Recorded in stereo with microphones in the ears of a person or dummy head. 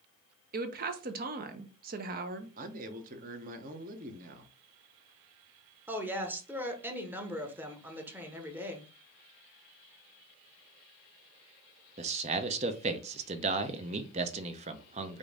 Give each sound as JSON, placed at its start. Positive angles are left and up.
{"t": 0.5, "sound": "a woman speaking", "side_deg": -50, "distance_m": 0.7}
{"t": 2.6, "sound": "a man speaking", "side_deg": -45, "distance_m": 0.7}
{"t": 5.9, "sound": "a woman speaking", "side_deg": -10, "distance_m": 0.7}
{"t": 12.0, "sound": "a man speaking", "side_deg": -35, "distance_m": 0.5}